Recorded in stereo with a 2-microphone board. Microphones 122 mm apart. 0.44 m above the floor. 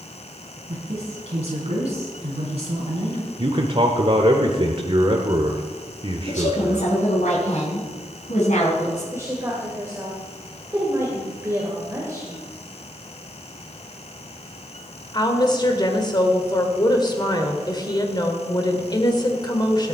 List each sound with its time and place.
0.7 s a woman speaking: 55° right (ahead or behind), 5 m
3.4 s a man speaking: 45° right (ahead or behind), 1.1 m
6.3 s a woman speaking: 75° left (ahead or behind), 4.5 m
9.1 s a woman speaking: 25° right (ahead or behind), 2 m
15.1 s a woman speaking: 35° left (ahead or behind), 1.8 m